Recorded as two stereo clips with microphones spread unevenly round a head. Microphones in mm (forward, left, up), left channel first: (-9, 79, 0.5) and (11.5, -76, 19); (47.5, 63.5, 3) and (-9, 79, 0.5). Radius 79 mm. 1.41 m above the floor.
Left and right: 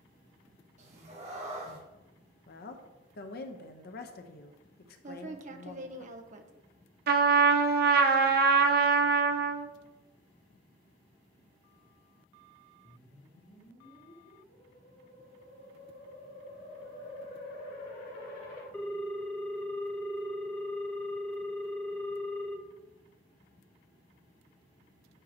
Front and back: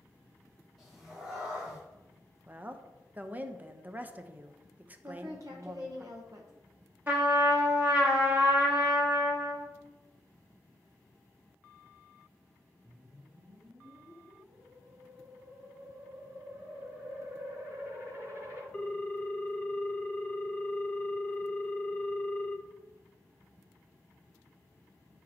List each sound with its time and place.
0.8 s a cat meowing: 105° right, 1.0 m; by 1.8 s 125° right, 1.4 m
2.5 s a woman speaking: 105° left, 0.8 m
5.0 s a woman speaking: 130° right, 0.7 m
7.1 s a trumpet: 115° right, 0.5 m
12.8 s a whoosh: 135° left, 3 m
18.7 s a ringtone: 10° left, 0.6 m